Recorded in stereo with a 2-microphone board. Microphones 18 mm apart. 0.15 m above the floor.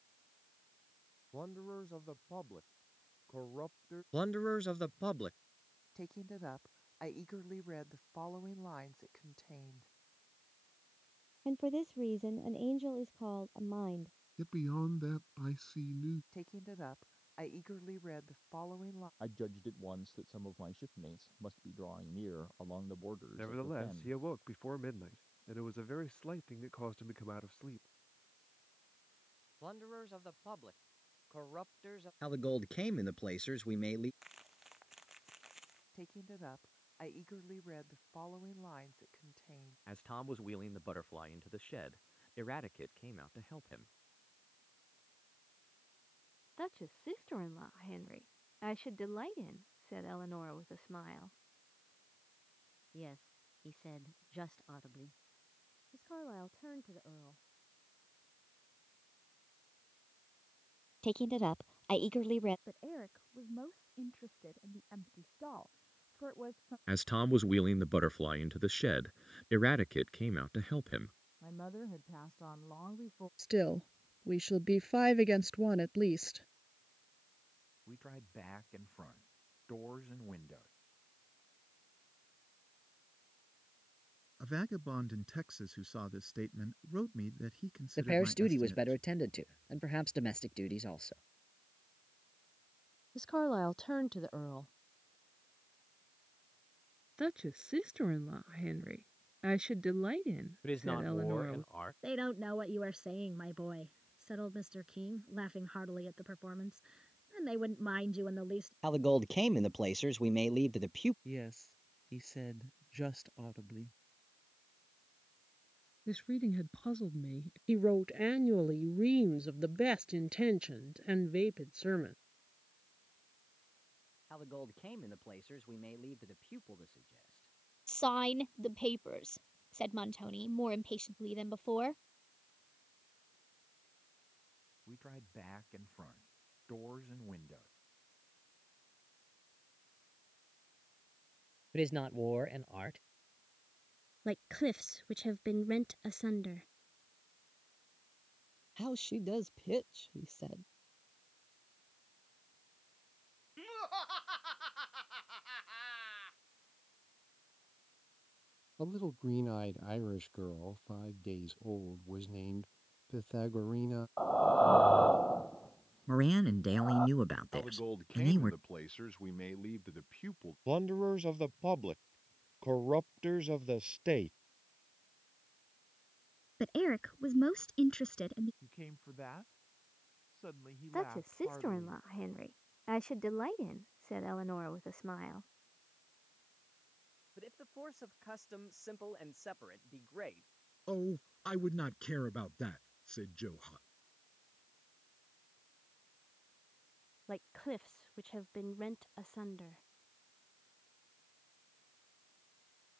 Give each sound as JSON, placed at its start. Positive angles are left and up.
{"t": 1.3, "sound": "a man speaking", "side_deg": 75}
{"t": 4.1, "sound": "a man speaking", "side_deg": 40}
{"t": 6.0, "sound": "a woman speaking", "side_deg": 30}
{"t": 11.4, "sound": "a woman speaking", "side_deg": -10}
{"t": 14.4, "sound": "a man speaking", "side_deg": 15}
{"t": 16.3, "sound": "a woman speaking", "side_deg": 80}
{"t": 19.2, "sound": "a man speaking", "side_deg": 20}
{"t": 23.4, "sound": "a man speaking", "side_deg": 60}
{"t": 29.6, "sound": "a man speaking", "side_deg": 0}
{"t": 32.2, "sound": "a man speaking", "side_deg": 50}
{"t": 34.2, "sound": "crumpling", "side_deg": -15}
{"t": 35.9, "sound": "a woman speaking", "side_deg": 60}
{"t": 39.9, "sound": "a man speaking", "side_deg": 75}
{"t": 46.6, "sound": "a woman speaking", "side_deg": 65}
{"t": 52.9, "sound": "a woman speaking", "side_deg": 40}
{"t": 55.9, "sound": "a woman speaking", "side_deg": 65}
{"t": 61.0, "sound": "a woman speaking", "side_deg": 65}
{"t": 62.7, "sound": "a woman speaking", "side_deg": 15}
{"t": 66.9, "sound": "a man speaking", "side_deg": 10}
{"t": 71.4, "sound": "a woman speaking", "side_deg": 50}
{"t": 73.4, "sound": "a woman speaking", "side_deg": -20}
{"t": 77.9, "sound": "a man speaking", "side_deg": 25}
{"t": 84.4, "sound": "a man speaking", "side_deg": -25}
{"t": 88.0, "sound": "a man speaking", "side_deg": 55}
{"t": 93.2, "sound": "a woman speaking", "side_deg": 35}
{"t": 97.2, "sound": "a woman speaking", "side_deg": -50}
{"t": 100.6, "sound": "a man speaking", "side_deg": 80}
{"t": 102.0, "sound": "a woman speaking", "side_deg": -45}
{"t": 108.8, "sound": "a man speaking", "side_deg": 0}
{"t": 111.2, "sound": "a woman speaking", "side_deg": 0}
{"t": 116.1, "sound": "a woman speaking", "side_deg": 50}
{"t": 117.7, "sound": "a woman speaking", "side_deg": -60}
{"t": 124.3, "sound": "a man speaking", "side_deg": 55}
{"t": 127.9, "sound": "a woman speaking", "side_deg": 50}
{"t": 134.9, "sound": "a man speaking", "side_deg": 10}
{"t": 141.7, "sound": "a man speaking", "side_deg": -55}
{"t": 144.2, "sound": "a woman speaking", "side_deg": -30}
{"t": 148.8, "sound": "a woman speaking", "side_deg": 20}
{"t": 153.6, "sound": "laughter", "side_deg": 0}
{"t": 158.8, "sound": "a man speaking", "side_deg": 30}
{"t": 164.2, "sound": "breathing", "side_deg": 55}
{"t": 166.1, "sound": "a man speaking", "side_deg": 0}
{"t": 167.5, "sound": "a man speaking", "side_deg": 65}
{"t": 170.7, "sound": "a man speaking", "side_deg": -55}
{"t": 176.6, "sound": "a woman speaking", "side_deg": 45}
{"t": 178.6, "sound": "a man speaking", "side_deg": 45}
{"t": 180.9, "sound": "a woman speaking", "side_deg": 50}
{"t": 187.4, "sound": "a man speaking", "side_deg": -10}
{"t": 190.9, "sound": "a man speaking", "side_deg": 45}
{"t": 197.3, "sound": "a woman speaking", "side_deg": 35}